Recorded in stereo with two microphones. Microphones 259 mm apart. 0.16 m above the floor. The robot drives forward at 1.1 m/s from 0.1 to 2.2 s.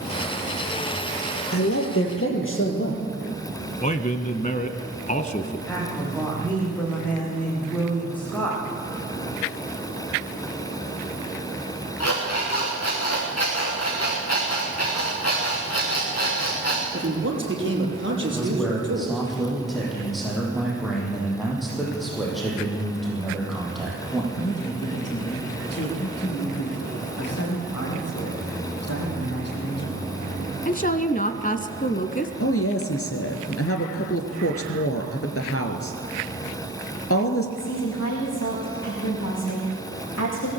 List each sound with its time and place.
1.5 s a man speaking: 60° left (ahead or behind), 3.5 m; by 3.0 s 55° left (ahead or behind), 4 m
3.8 s a man speaking: 30° left (ahead or behind), 1.2 m
5.7 s a woman speaking: 5° left (ahead or behind), 10 m
12.0 s an alarm clock: 80° left, 7 m
16.9 s a man speaking: 50° right (ahead or behind), 5 m
18.3 s a man speaking: centre (ahead or behind), 6.5 m
24.3 s a man speaking: 70° left (ahead or behind), 7 m
30.6 s a woman speaking: 35° left (ahead or behind), 1.2 m
32.4 s a woman speaking: 60° left (ahead or behind), 2.5 m
37.6 s a woman speaking: 80° left, 9.5 m